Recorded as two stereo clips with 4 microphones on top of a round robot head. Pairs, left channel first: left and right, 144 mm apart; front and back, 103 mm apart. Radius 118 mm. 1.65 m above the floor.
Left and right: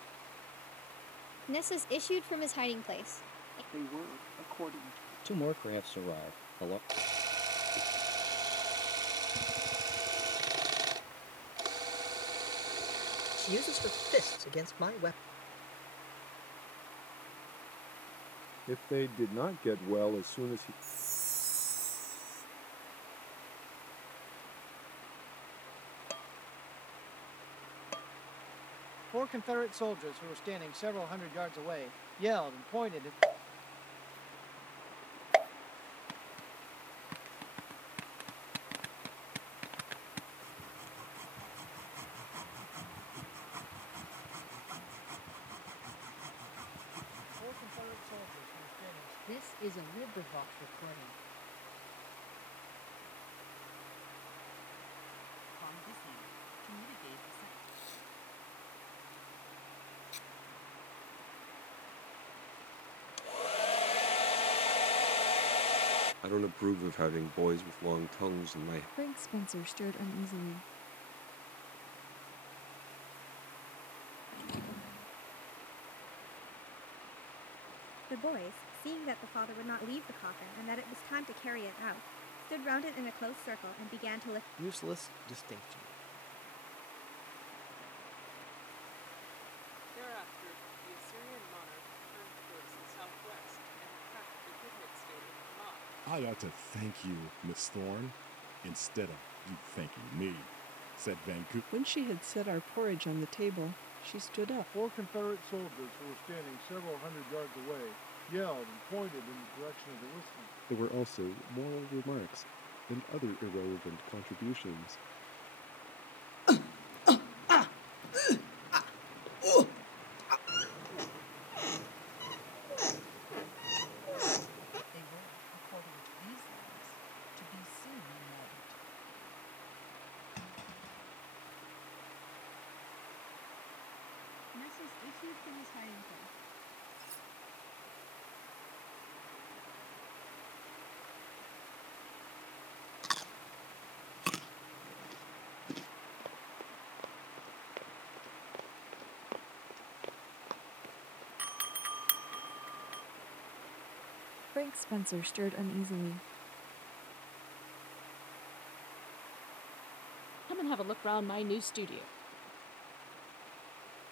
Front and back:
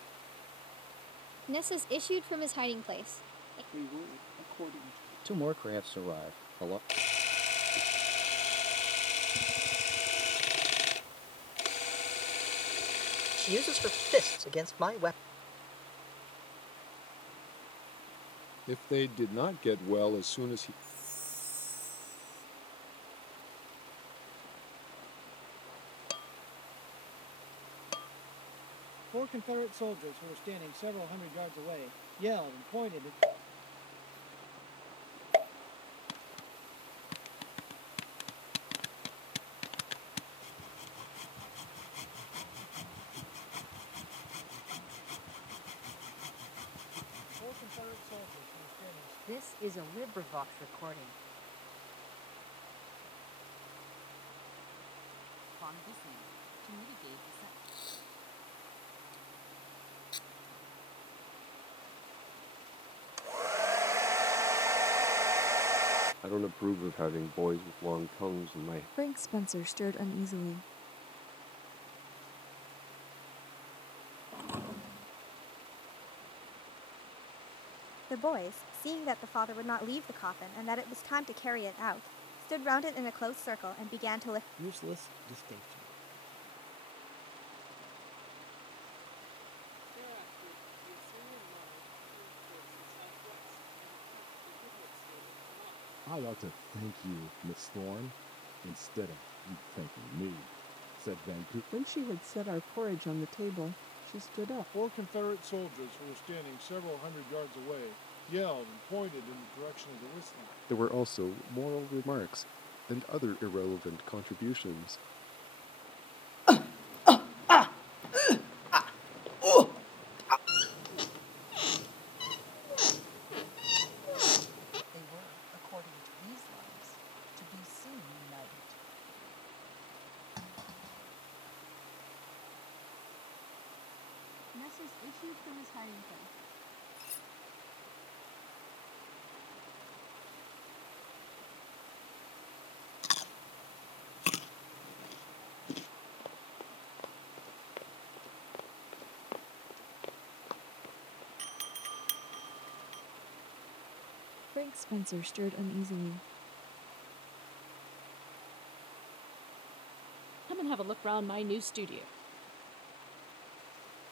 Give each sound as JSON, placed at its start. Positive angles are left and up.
{"t": 1.5, "sound": "a woman speaking", "azimuth_deg": 140}
{"t": 3.7, "sound": "a woman speaking", "azimuth_deg": -165}
{"t": 5.2, "sound": "a man speaking", "azimuth_deg": 135}
{"t": 6.9, "sound": "a camera shutter", "azimuth_deg": -20}
{"t": 13.4, "sound": "a man speaking", "azimuth_deg": 95}
{"t": 18.7, "sound": "a man speaking", "azimuth_deg": 10}
{"t": 20.8, "sound": "a chime", "azimuth_deg": -110}
{"t": 26.1, "sound": "dishes clattering", "azimuth_deg": 15}
{"t": 29.1, "sound": "a man speaking", "azimuth_deg": -175}
{"t": 33.2, "sound": "a pop", "azimuth_deg": -170}
{"t": 36.1, "sound": "tapping", "azimuth_deg": -10}
{"t": 40.4, "sound": "sawing", "azimuth_deg": -15}
{"t": 47.4, "sound": "a man speaking", "azimuth_deg": -40}
{"t": 49.3, "sound": "a man speaking", "azimuth_deg": 110}
{"t": 55.6, "sound": "a woman speaking", "azimuth_deg": 130}
{"t": 57.6, "sound": "tape being pulled", "azimuth_deg": 45}
{"t": 63.2, "sound": "a hair dryer", "azimuth_deg": 125}
{"t": 66.2, "sound": "a man speaking", "azimuth_deg": -100}
{"t": 69.0, "sound": "a woman speaking", "azimuth_deg": 60}
{"t": 74.3, "sound": "a thud", "azimuth_deg": 110}
{"t": 78.1, "sound": "a woman speaking", "azimuth_deg": 50}
{"t": 84.6, "sound": "a man speaking", "azimuth_deg": 180}
{"t": 90.0, "sound": "a woman speaking", "azimuth_deg": 180}
{"t": 96.1, "sound": "a man speaking", "azimuth_deg": -120}
{"t": 101.7, "sound": "a woman speaking", "azimuth_deg": -115}
{"t": 104.7, "sound": "a man speaking", "azimuth_deg": 10}
{"t": 110.7, "sound": "a man speaking", "azimuth_deg": 45}
{"t": 116.5, "sound": "a shout", "azimuth_deg": 75}
{"t": 120.5, "sound": "a squeak", "azimuth_deg": 15}
{"t": 124.9, "sound": "a woman speaking", "azimuth_deg": 120}
{"t": 130.4, "sound": "a clunk", "azimuth_deg": 125}
{"t": 134.5, "sound": "a woman speaking", "azimuth_deg": 125}
{"t": 137.0, "sound": "cutlery clinking", "azimuth_deg": -15}
{"t": 143.0, "sound": "chewing", "azimuth_deg": 0}
{"t": 146.2, "sound": "running footsteps", "azimuth_deg": -40}
{"t": 151.4, "sound": "a doorbell", "azimuth_deg": -165}
{"t": 154.6, "sound": "a woman speaking", "azimuth_deg": -170}
{"t": 160.5, "sound": "a woman speaking", "azimuth_deg": 145}